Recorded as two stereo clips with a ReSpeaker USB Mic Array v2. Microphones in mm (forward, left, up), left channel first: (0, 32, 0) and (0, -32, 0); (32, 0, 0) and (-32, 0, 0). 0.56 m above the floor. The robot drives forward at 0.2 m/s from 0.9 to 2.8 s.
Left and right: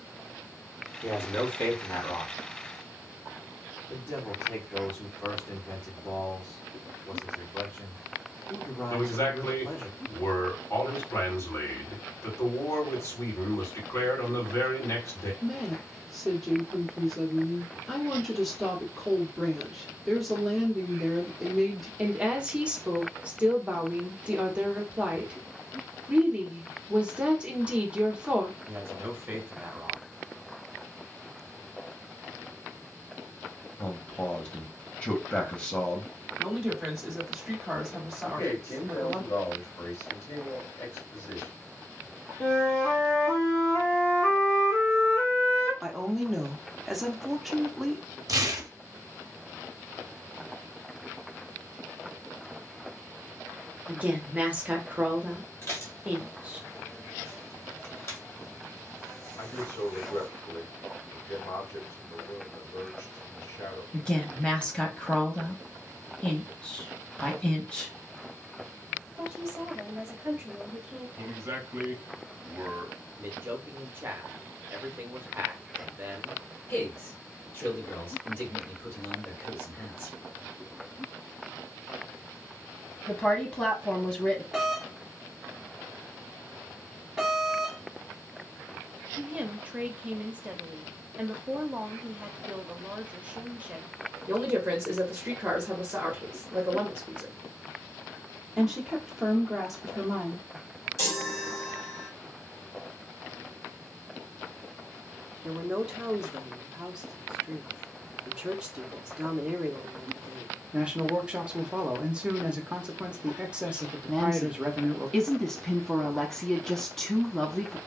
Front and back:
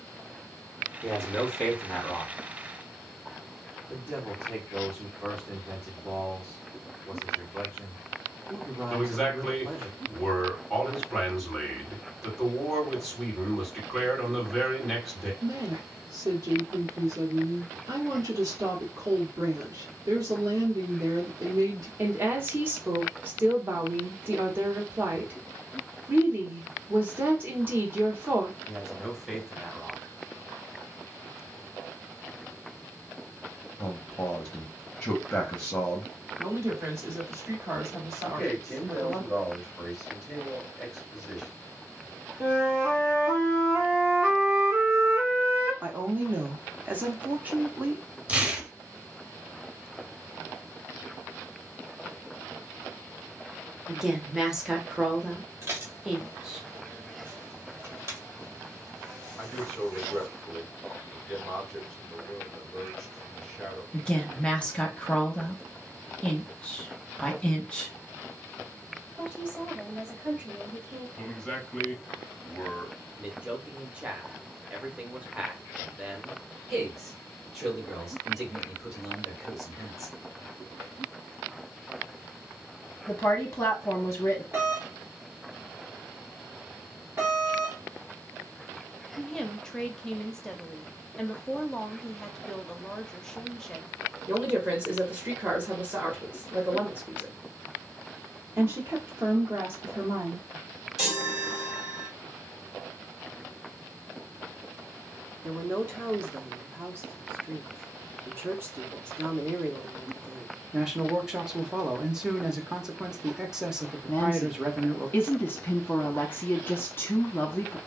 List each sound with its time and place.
1.0 s a man speaking: 55° left, 1.6 m; by 2.3 s 65° left, 1.5 m
3.9 s a man speaking: 135° left, 1.4 m
8.9 s a man speaking: 85° left, 2 m
15.4 s a woman speaking: 175° left, 1.1 m
22.0 s a woman speaking: 155° right, 1.0 m
28.7 s a man speaking: 100° right, 1.0 m
33.8 s a man speaking: 55° left, 0.9 m
36.4 s a woman speaking: straight behind, 1.7 m
38.2 s a man speaking: 95° left, 2 m
42.4 s a flute: 120° left, 1.4 m
45.8 s a woman speaking: 175° right, 0.7 m
48.3 s tearing paper: 115° right, 0.7 m
53.9 s a woman speaking: 110° right, 0.9 m
55.6 s dishes clattering: 130° left, 1.5 m
59.4 s a man speaking: 80° left, 2 m
63.9 s a woman speaking: 40° left, 0.9 m
69.2 s a woman speaking: 130° right, 1.2 m
71.2 s a man speaking: 75° right, 1.0 m
73.2 s a man speaking: 115° right, 0.8 m
76.7 s a man speaking: 95° left, 1.6 m
83.1 s a woman speaking: 35° left, 0.8 m
84.5 s a doorbell: 175° right, 1.3 m
89.2 s a woman speaking: 65° right, 0.6 m
94.3 s a woman speaking: 140° right, 1.0 m
98.6 s a woman speaking: 175° right, 1.1 m
101.0 s a chime: 100° left, 2 m
105.4 s a woman speaking: 165° right, 0.8 m
110.7 s a man speaking: 120° right, 0.7 m
114.1 s a woman speaking: 10° left, 0.7 m